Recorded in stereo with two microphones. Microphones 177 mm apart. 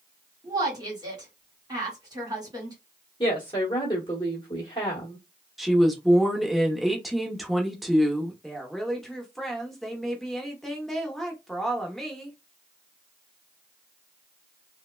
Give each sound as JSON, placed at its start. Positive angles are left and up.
{"t": 0.4, "sound": "a woman speaking", "side_deg": -20, "distance_m": 1.6}
{"t": 3.2, "sound": "a woman speaking", "side_deg": 25, "distance_m": 1.1}
{"t": 5.6, "sound": "a woman speaking", "side_deg": 0, "distance_m": 0.7}
{"t": 8.4, "sound": "a woman speaking", "side_deg": 0, "distance_m": 0.8}